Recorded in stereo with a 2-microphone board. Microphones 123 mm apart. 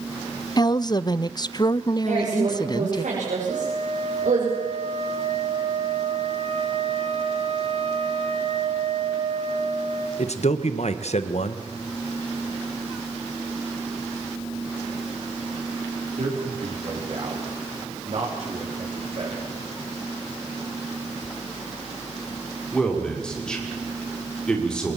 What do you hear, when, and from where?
0.6 s a woman speaking: 35° left (ahead or behind), 0.6 m
2.0 s a woman speaking: 85° right, 5.5 m
3.5 s a flute: 50° right (ahead or behind), 2 m
10.2 s a man speaking: 65° left (ahead or behind), 1.5 m
16.2 s a man speaking: 60° right (ahead or behind), 4 m
22.7 s a man speaking: 5° left (ahead or behind), 5 m